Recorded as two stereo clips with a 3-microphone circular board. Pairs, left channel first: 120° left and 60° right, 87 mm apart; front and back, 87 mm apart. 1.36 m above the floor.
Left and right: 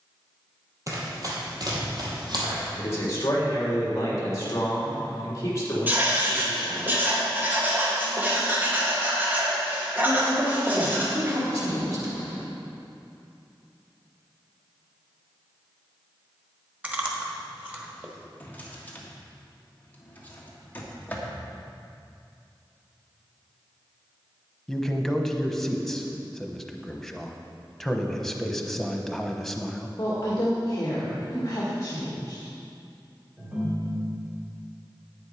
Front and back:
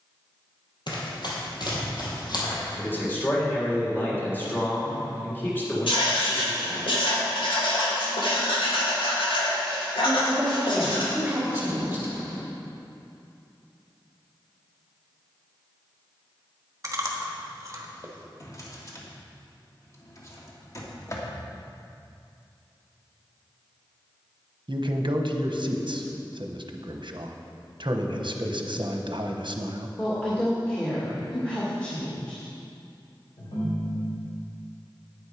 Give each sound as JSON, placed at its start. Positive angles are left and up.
{"t": 0.9, "sound": "running footsteps", "azimuth_deg": -15, "distance_m": 2.5}
{"t": 2.8, "sound": "a man speaking", "azimuth_deg": 65, "distance_m": 3.5}
{"t": 5.9, "sound": "writing", "azimuth_deg": 10, "distance_m": 2.0}
{"t": 10.1, "sound": "a woman speaking", "azimuth_deg": -110, "distance_m": 2.5}
{"t": 16.8, "sound": "chewing", "azimuth_deg": -130, "distance_m": 1.4}
{"t": 18.4, "sound": "a drawer", "azimuth_deg": 50, "distance_m": 1.6}
{"t": 24.7, "sound": "a man speaking", "azimuth_deg": -155, "distance_m": 1.0}
{"t": 30.0, "sound": "a woman speaking", "azimuth_deg": 75, "distance_m": 2.0}
{"t": 33.4, "sound": "a ringtone", "azimuth_deg": 20, "distance_m": 3.5}